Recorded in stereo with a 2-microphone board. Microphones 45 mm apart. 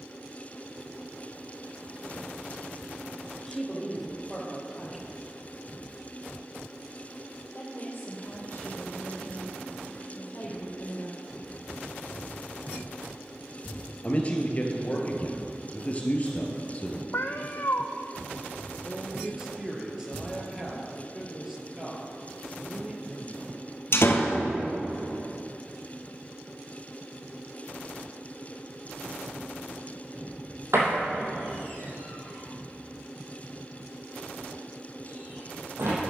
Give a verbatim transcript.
She believes for her country. That makes some I meant you to get to work again with this new stuff. So. All the experience that I have had with the goodness of God.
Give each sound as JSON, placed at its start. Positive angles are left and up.
{"t": 3.5, "sound": "a woman speaking", "side_deg": 0, "distance_m": 2.5}
{"t": 7.5, "sound": "a woman speaking", "side_deg": 55, "distance_m": 4.0}
{"t": 14.0, "sound": "a man speaking", "side_deg": 30, "distance_m": 2.0}
{"t": 17.1, "sound": "a cat meowing", "side_deg": 65, "distance_m": 0.9}
{"t": 18.8, "sound": "a man speaking", "side_deg": -10, "distance_m": 2.5}
{"t": 23.9, "sound": "a door slam", "side_deg": 65, "distance_m": 2.0}
{"t": 30.7, "sound": "a door slam", "side_deg": -75, "distance_m": 4.0}